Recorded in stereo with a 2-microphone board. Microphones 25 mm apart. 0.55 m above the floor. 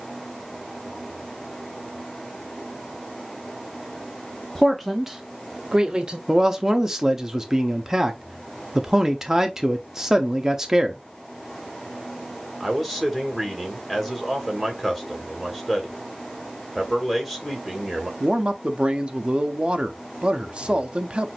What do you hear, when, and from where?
4.5 s a man speaking: 5° left (ahead or behind), 0.9 m; by 6.2 s 35° right (ahead or behind), 1.2 m
6.3 s a man speaking: 20° right (ahead or behind), 0.8 m
12.6 s a man speaking: 5° left (ahead or behind), 1.9 m
18.2 s a man speaking: 40° right (ahead or behind), 0.7 m